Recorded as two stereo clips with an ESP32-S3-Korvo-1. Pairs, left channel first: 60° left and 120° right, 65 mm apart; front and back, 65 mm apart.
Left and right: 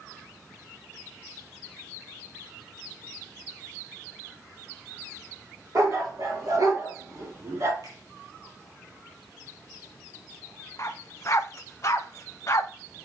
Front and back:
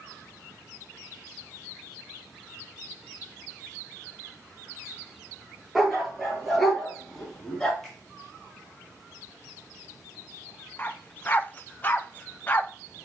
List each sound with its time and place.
5.8 s a dog barking: 95° right, 2.5 m; by 7.7 s 80° right, 1.6 m
7.8 s a finger snap: 90° right, 5 m
10.8 s a dog barking: 50° left, 0.5 m